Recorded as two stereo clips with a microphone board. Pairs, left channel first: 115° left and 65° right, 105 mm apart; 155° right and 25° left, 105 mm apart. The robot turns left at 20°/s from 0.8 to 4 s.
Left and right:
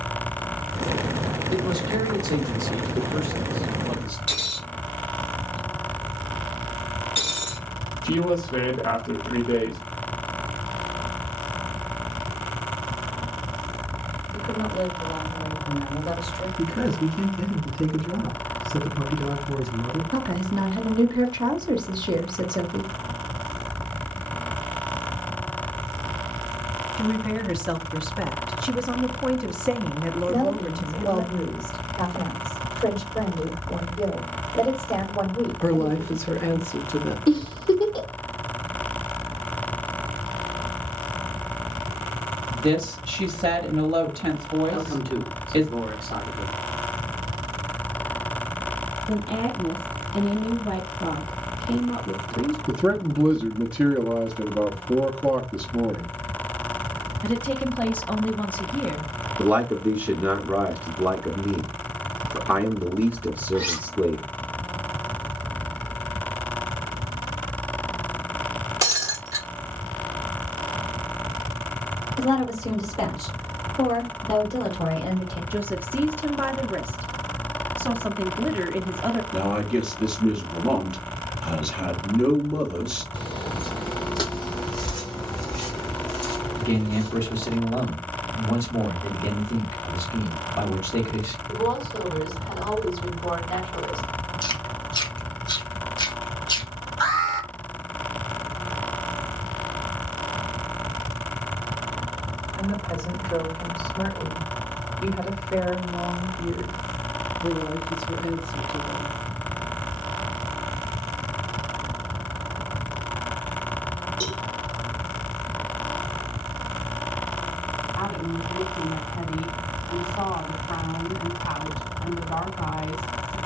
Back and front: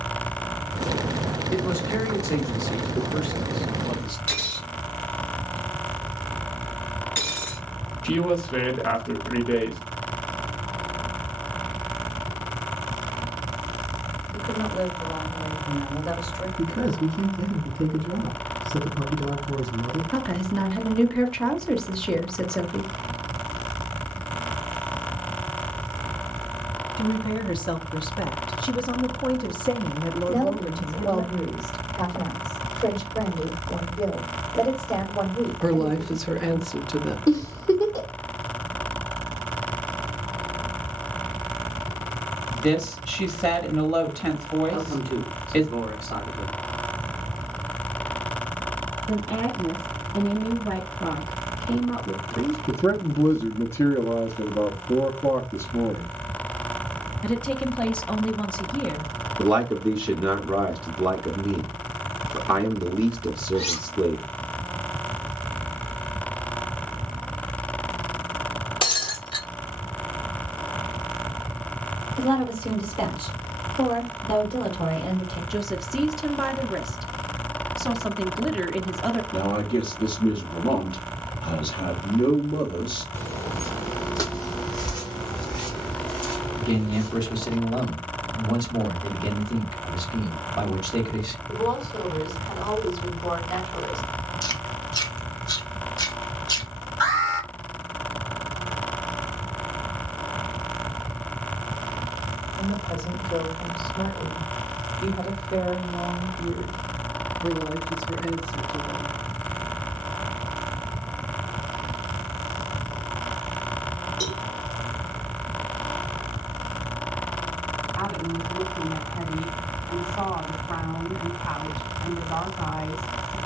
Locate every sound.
1.5 s a man speaking: 90° right, 1.4 m; by 4.2 s 140° right, 1.4 m
4.3 s cutlery clinking: 135° left, 2.5 m
8.0 s a woman speaking: 125° left, 0.8 m
14.3 s a woman speaking: 155° left, 2 m
16.6 s a man speaking: 10° left, 1.3 m
20.1 s a woman speaking: 75° right, 0.8 m
27.0 s a woman speaking: 145° right, 0.7 m
30.3 s a woman speaking: 165° left, 2.5 m
35.6 s a woman speaking: 110° left, 0.6 m
37.3 s a giggle: 150° left, 0.9 m
42.5 s a woman speaking: 85° right, 1.0 m
44.7 s a man speaking: 155° left, 3 m
49.1 s a woman speaking: 140° left, 3 m
52.7 s a man speaking: 135° right, 0.6 m
57.2 s a woman speaking: 150° left, 0.6 m
59.4 s a man speaking: 40° right, 0.6 m
63.5 s cutlery clinking: 140° right, 1.0 m
68.8 s breaking glass: 120° right, 1.1 m
72.2 s a woman speaking: 165° left, 2.5 m
75.5 s a woman speaking: 60° right, 0.6 m
79.3 s a man speaking: 150° right, 1.2 m
83.1 s footsteps: 140° left, 1.0 m; by 87.6 s 160° left, 3 m
86.6 s a man speaking: 170° left, 1.7 m
91.5 s a woman speaking: 155° left, 3 m
94.4 s chewing: 155° left, 0.6 m
97.0 s an alarm: 155° left, 2.5 m
102.6 s a woman speaking: 140° right, 1.5 m
107.4 s a woman speaking: 130° left, 1.5 m
114.2 s a cowbell: 155° left, 3 m
118.0 s a woman speaking: 155° left, 3.5 m